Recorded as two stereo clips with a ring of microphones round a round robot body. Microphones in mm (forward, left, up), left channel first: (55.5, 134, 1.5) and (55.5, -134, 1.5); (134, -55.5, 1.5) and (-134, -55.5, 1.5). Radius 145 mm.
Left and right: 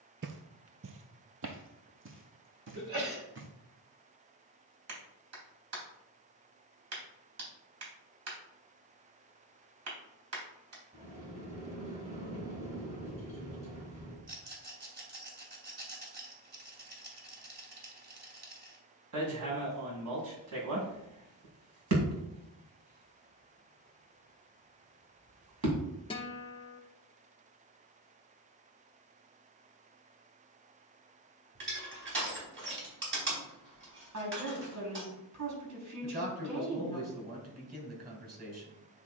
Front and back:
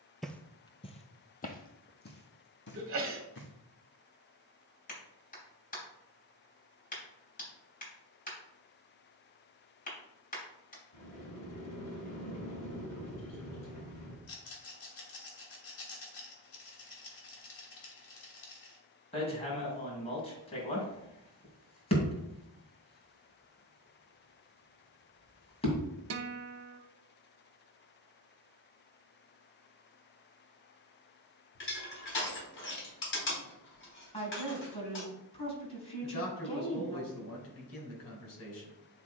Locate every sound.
0.2 s footsteps: 90° right, 0.7 m; by 3.5 s 45° right, 2.5 m
2.8 s a sneeze: 145° right, 2 m
4.9 s a clap: 60° right, 3.5 m
10.9 s a sliding door: 25° right, 4 m
14.3 s a rattle: 40° right, 2.5 m
19.1 s hammering: 70° right, 2.5 m
26.1 s a guitar: 160° left, 0.8 m
31.6 s crushing: 45° right, 4 m
34.1 s a woman speaking: 65° right, 4.5 m
36.0 s a man speaking: 35° right, 3.5 m